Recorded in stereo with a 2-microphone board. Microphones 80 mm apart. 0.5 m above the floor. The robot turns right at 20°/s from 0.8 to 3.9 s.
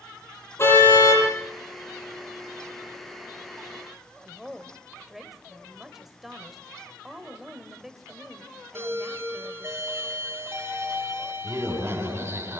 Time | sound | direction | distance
0.6 | a car horn | 35° left (ahead or behind) | 8.5 m
4.2 | a woman speaking | 5° right (ahead or behind) | 2.5 m
8.7 | a doorbell | 30° right (ahead or behind) | 6 m